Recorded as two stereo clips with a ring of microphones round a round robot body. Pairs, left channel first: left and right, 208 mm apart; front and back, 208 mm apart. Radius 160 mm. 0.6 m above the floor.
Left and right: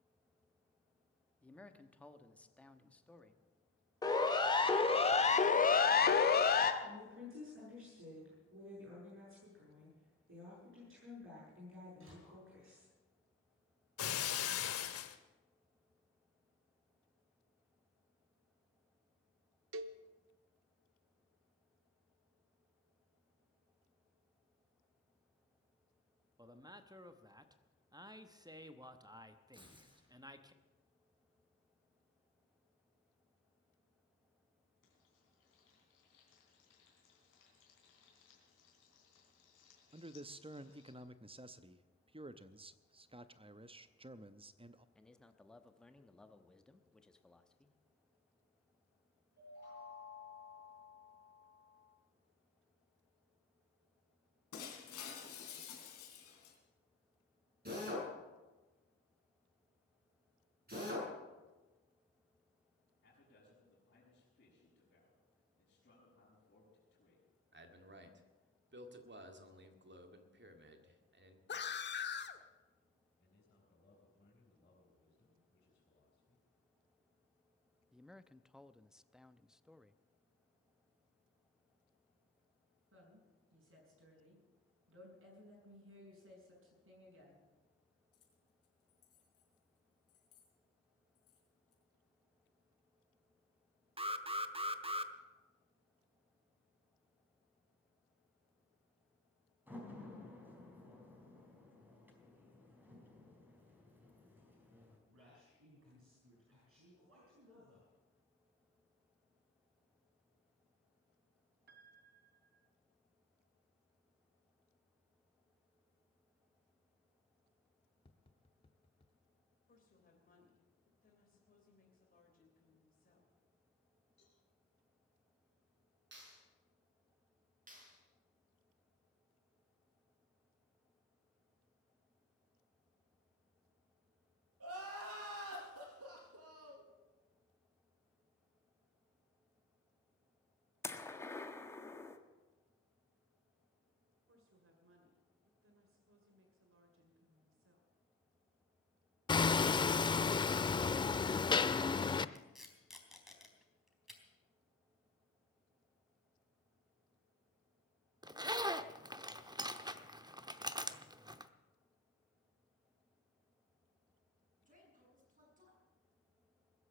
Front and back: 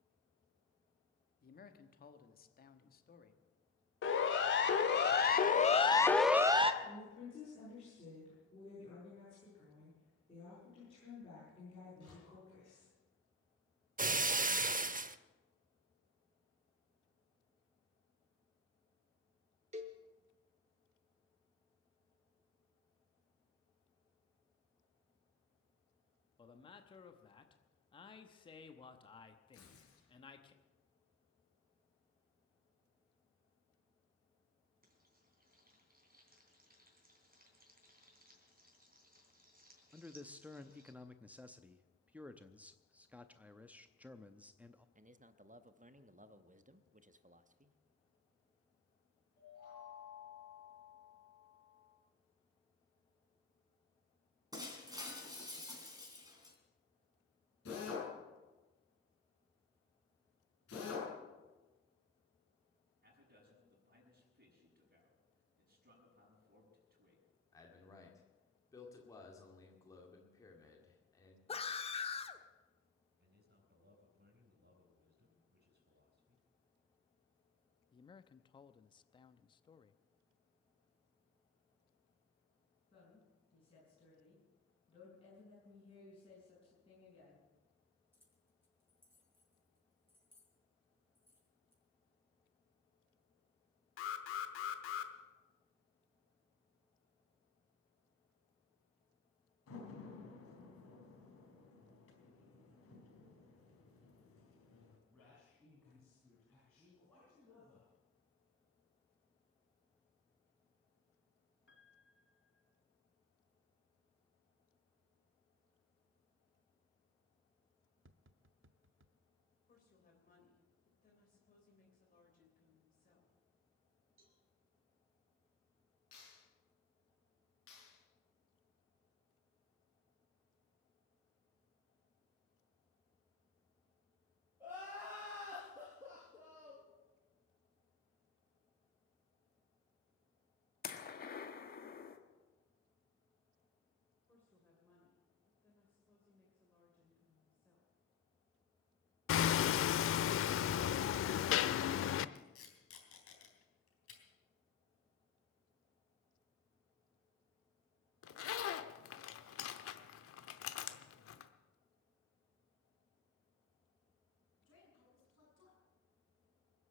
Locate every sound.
1.4 s a man speaking: 10° left, 1.4 m
4.0 s a siren: 20° left, 3 m; by 6.7 s 125° left, 1.3 m
6.8 s a woman speaking: 75° right, 9 m
12.0 s a door slam: 75° right, 9.5 m
14.0 s breaking glass: 125° left, 0.7 m
19.7 s a cowbell: 115° right, 0.7 m
26.4 s a man speaking: 40° right, 1.0 m
29.5 s tearing paper: 25° right, 4 m
34.8 s frying: 135° left, 3.5 m
39.9 s a man speaking: 105° right, 0.6 m
45.0 s a man speaking: 175° left, 0.8 m
49.4 s a chime: 55° right, 9.5 m
54.5 s breaking glass: 105° left, 3.5 m
57.6 s a drill: 50° right, 9 m
63.0 s a man speaking: 140° left, 5.5 m
67.5 s a man speaking: 75° right, 2 m
71.5 s a scream: 60° left, 1.5 m
73.2 s a man speaking: 155° left, 4.5 m
77.9 s a man speaking: 5° right, 0.6 m
82.9 s a woman speaking: 70° right, 6.5 m
88.1 s keys jangling: 100° left, 5 m
94.0 s an alarm: 25° right, 1.1 m
99.7 s a door slam: 10° right, 4.5 m
105.1 s a man speaking: 85° right, 7 m
111.7 s a piano: 55° right, 0.9 m
118.0 s tapping: 160° left, 0.7 m
119.7 s a woman speaking: 45° left, 3.5 m
124.2 s a cowbell: 160° left, 4.5 m
126.1 s a clap: 60° right, 7 m
127.7 s a clap: 40° right, 6 m
134.6 s crying: 95° right, 3.5 m
140.8 s a gunshot: 15° left, 1.6 m
144.3 s a woman speaking: 85° right, 2 m
149.3 s hammering: 20° left, 0.6 m
152.3 s tape being pulled: straight ahead, 3.5 m
158.2 s a zipper: 20° right, 0.9 m
164.6 s a woman speaking: 40° right, 8.5 m